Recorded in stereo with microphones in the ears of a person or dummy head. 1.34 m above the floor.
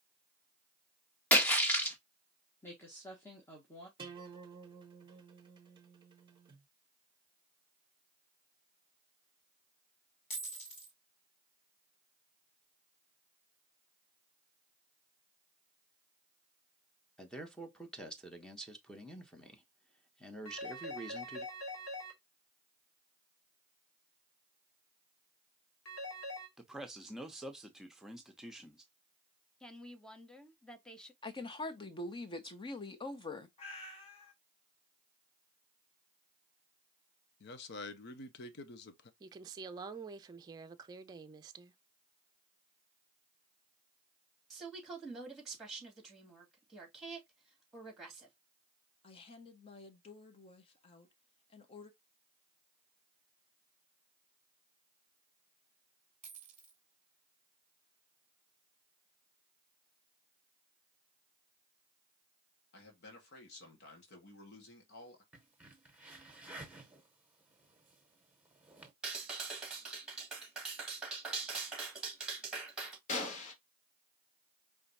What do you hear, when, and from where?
1.3 s a splash: 15° left (ahead or behind), 1.1 m
2.6 s a woman speaking: 20° left (ahead or behind), 1.3 m
4.0 s a guitar: 25° right (ahead or behind), 0.7 m
10.3 s a dropped coin: 70° left (ahead or behind), 2.5 m
17.2 s a man speaking: 10° left (ahead or behind), 1.2 m
20.4 s a phone ringing: 80° left, 2.5 m
26.6 s a man speaking: 5° right (ahead or behind), 0.8 m
29.6 s a woman speaking: 10° left (ahead or behind), 0.8 m
31.2 s a woman speaking: 20° left (ahead or behind), 0.7 m
33.6 s a cat meowing: 25° left (ahead or behind), 0.9 m
37.4 s a man speaking: 60° left (ahead or behind), 0.8 m
39.2 s a woman speaking: 20° right (ahead or behind), 0.6 m
44.5 s a woman speaking: centre (ahead or behind), 3 m
49.0 s a woman speaking: 35° left (ahead or behind), 1.1 m
56.2 s a dropped coin: 5° right (ahead or behind), 1.5 m
62.7 s a man speaking: 70° left (ahead or behind), 1.7 m
65.3 s a crack: 10° right (ahead or behind), 1.1 m
69.0 s a clap: centre (ahead or behind), 2.5 m
73.1 s a gunshot: 50° left (ahead or behind), 1.2 m